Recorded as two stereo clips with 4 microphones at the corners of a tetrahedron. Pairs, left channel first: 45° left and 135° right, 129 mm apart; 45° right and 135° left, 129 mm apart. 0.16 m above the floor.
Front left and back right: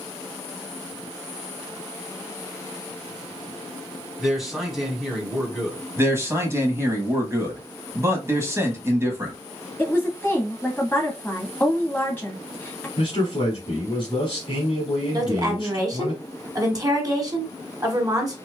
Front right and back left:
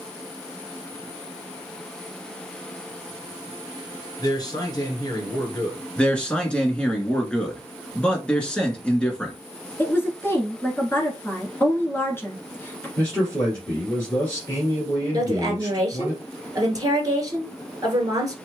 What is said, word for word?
Their sight and hearing were good. Their sight and hearing were good, but their scent indifferent. It was a thing like a butterfly, only larger. Mister Fledgeby was thus amiably engaged. Note of admiration, of interrogation, of remonstrance.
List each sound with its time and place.
4.2 s a man speaking: 50° right, 1.6 m
6.0 s a man speaking: 110° right, 1.1 m
9.8 s a woman speaking: 5° right, 1.4 m
13.0 s a man speaking: 25° left, 1.9 m
15.1 s a woman speaking: straight behind, 1.4 m